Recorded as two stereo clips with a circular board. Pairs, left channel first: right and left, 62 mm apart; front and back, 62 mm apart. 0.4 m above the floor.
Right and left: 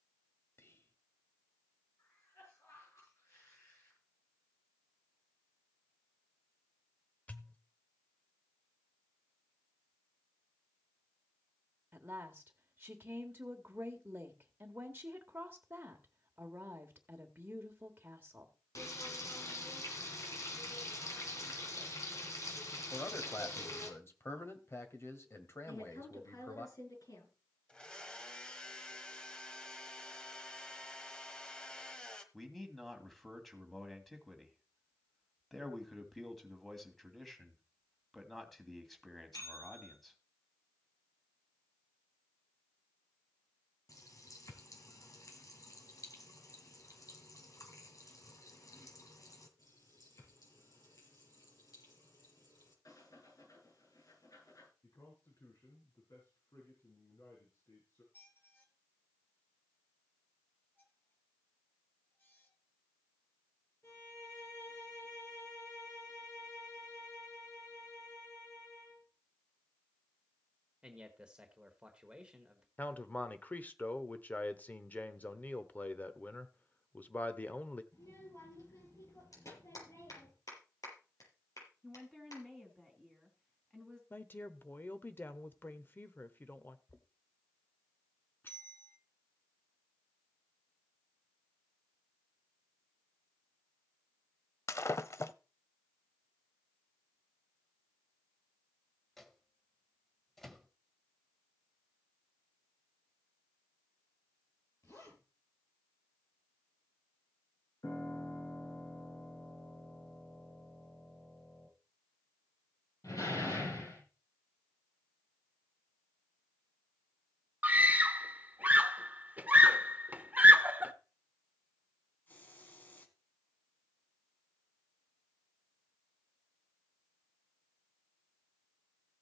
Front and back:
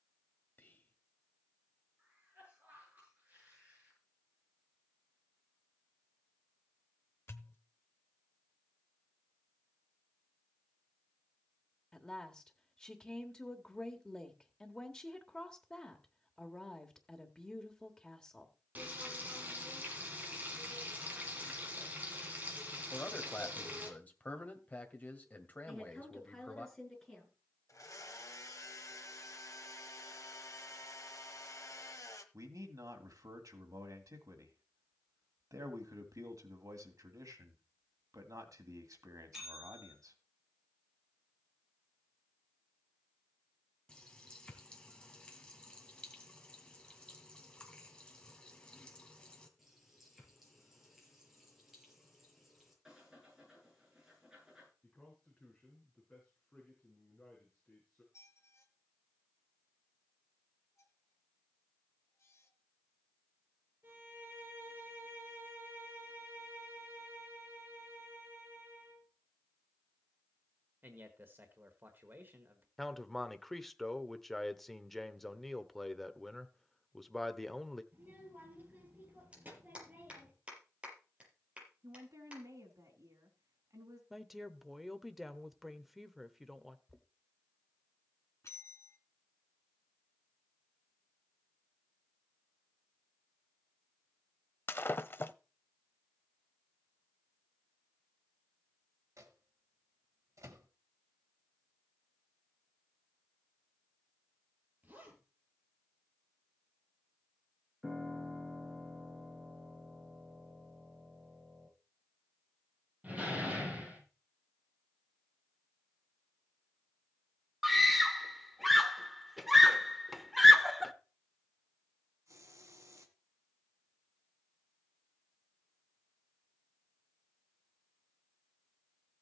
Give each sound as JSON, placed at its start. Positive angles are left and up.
{"t": 0.6, "sound": "whispering", "azimuth_deg": -55, "distance_m": 1.6}
{"t": 2.0, "sound": "a cough", "azimuth_deg": -120, "distance_m": 6.5}
{"t": 7.3, "sound": "a pop", "azimuth_deg": -35, "distance_m": 0.9}
{"t": 11.9, "sound": "a woman speaking", "azimuth_deg": 65, "distance_m": 1.4}
{"t": 18.8, "sound": "frying", "azimuth_deg": -120, "distance_m": 3.0}
{"t": 22.9, "sound": "a man speaking", "azimuth_deg": -60, "distance_m": 2.0}
{"t": 25.7, "sound": "a woman speaking", "azimuth_deg": -85, "distance_m": 6.0}
{"t": 27.7, "sound": "a blender", "azimuth_deg": -20, "distance_m": 1.3}
{"t": 32.3, "sound": "a man speaking", "azimuth_deg": 180, "distance_m": 2.0}
{"t": 39.3, "sound": "a bell", "azimuth_deg": -100, "distance_m": 5.0}
{"t": 43.9, "sound": "a running tap", "azimuth_deg": -75, "distance_m": 2.0}
{"t": 49.6, "sound": "a running tap", "azimuth_deg": -95, "distance_m": 6.0}
{"t": 52.9, "sound": "breathing", "azimuth_deg": -100, "distance_m": 7.0}
{"t": 54.8, "sound": "a man speaking", "azimuth_deg": -80, "distance_m": 4.0}
{"t": 58.1, "sound": "a squeak", "azimuth_deg": -40, "distance_m": 2.0}
{"t": 63.8, "sound": "a violin", "azimuth_deg": -125, "distance_m": 7.0}
{"t": 70.8, "sound": "a man speaking", "azimuth_deg": 155, "distance_m": 1.3}
{"t": 72.8, "sound": "a man speaking", "azimuth_deg": -85, "distance_m": 0.8}
{"t": 77.9, "sound": "a child speaking", "azimuth_deg": -120, "distance_m": 7.0}
{"t": 79.3, "sound": "a clap", "azimuth_deg": -110, "distance_m": 6.5}
{"t": 81.8, "sound": "a woman speaking", "azimuth_deg": -165, "distance_m": 4.0}
{"t": 84.1, "sound": "a woman speaking", "azimuth_deg": -95, "distance_m": 0.9}
{"t": 86.9, "sound": "knocking", "azimuth_deg": -90, "distance_m": 1.1}
{"t": 88.4, "sound": "a bell", "azimuth_deg": -40, "distance_m": 2.5}
{"t": 94.7, "sound": "breaking glass", "azimuth_deg": -55, "distance_m": 0.5}
{"t": 99.2, "sound": "a microwave", "azimuth_deg": -175, "distance_m": 1.5}
{"t": 104.8, "sound": "a zipper", "azimuth_deg": -120, "distance_m": 5.0}
{"t": 107.8, "sound": "a piano", "azimuth_deg": -100, "distance_m": 6.5}
{"t": 113.0, "sound": "a door slam", "azimuth_deg": -115, "distance_m": 9.0}
{"t": 117.6, "sound": "a scream", "azimuth_deg": 90, "distance_m": 0.8}
{"t": 122.3, "sound": "a hiss", "azimuth_deg": -150, "distance_m": 1.8}